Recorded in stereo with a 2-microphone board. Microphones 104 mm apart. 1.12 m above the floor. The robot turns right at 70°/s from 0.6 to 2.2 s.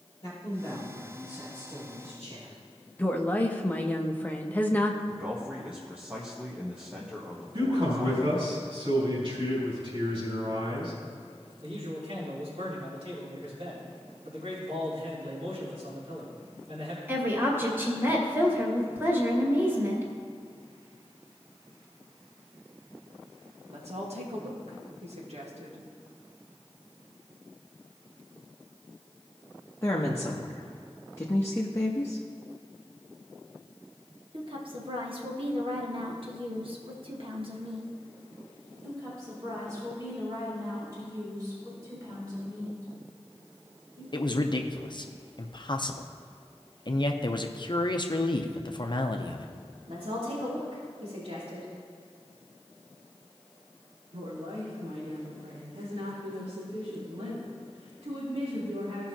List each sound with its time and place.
0.2 s a man speaking: 130° left, 3 m; by 2.6 s 120° right, 3 m
3.0 s a woman speaking: 15° left (ahead or behind), 0.9 m
5.1 s a man speaking: 15° right (ahead or behind), 1.2 m
7.5 s a man speaking: 50° right (ahead or behind), 3.5 m
11.6 s a man speaking: 70° right (ahead or behind), 3.5 m
17.1 s a woman speaking: 20° right (ahead or behind), 2.5 m
23.7 s a woman speaking: 75° right (ahead or behind), 1.7 m
29.8 s a woman speaking: 25° left (ahead or behind), 0.9 m
34.3 s a woman speaking: 55° right (ahead or behind), 1.6 m
38.8 s a woman speaking: 30° right (ahead or behind), 3.5 m
44.1 s a man speaking: 45° left (ahead or behind), 0.7 m
49.9 s a woman speaking: 60° right (ahead or behind), 3 m
54.1 s a woman speaking: 75° right (ahead or behind), 2.5 m